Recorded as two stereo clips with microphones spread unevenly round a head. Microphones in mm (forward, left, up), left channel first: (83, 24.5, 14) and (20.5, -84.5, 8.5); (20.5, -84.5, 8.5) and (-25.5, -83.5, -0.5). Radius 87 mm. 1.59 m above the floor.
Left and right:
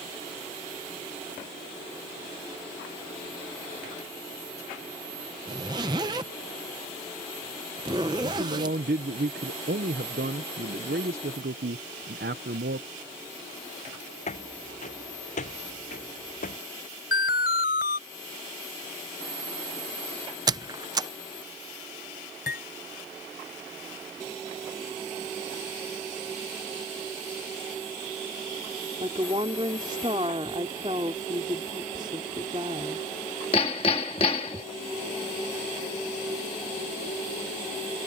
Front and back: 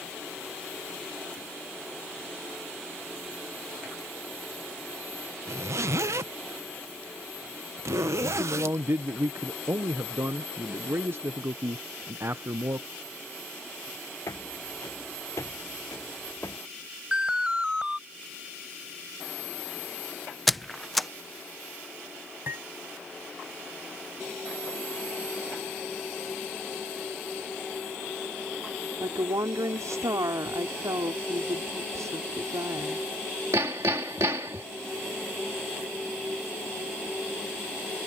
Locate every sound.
5.5 s a zipper: 175° left
8.2 s a man speaking: 150° right
14.3 s footsteps: 35° left; by 16.6 s 60° left
17.1 s an alarm: 95° left
20.5 s a squeak: 75° right
22.5 s cutlery clinking: 100° left
29.0 s a woman speaking: 175° left
33.5 s hammering: 120° left